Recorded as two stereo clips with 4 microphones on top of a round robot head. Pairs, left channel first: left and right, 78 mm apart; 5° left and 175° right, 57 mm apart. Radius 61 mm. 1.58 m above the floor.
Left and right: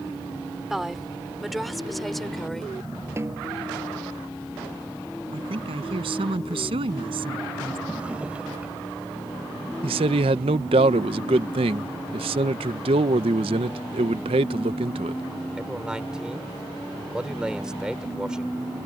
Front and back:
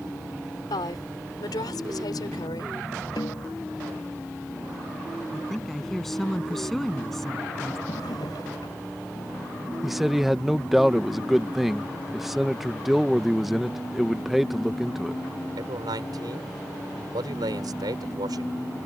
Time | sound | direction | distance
0.7 | a woman speaking | 5° right | ?
3.2 | a snare drum | 35° right | ?
5.3 | a woman speaking | 85° right | ?
7.9 | a drawer | 15° right | ?
9.8 | a man speaking | 90° right | ?
15.6 | a man speaking | 175° right | ?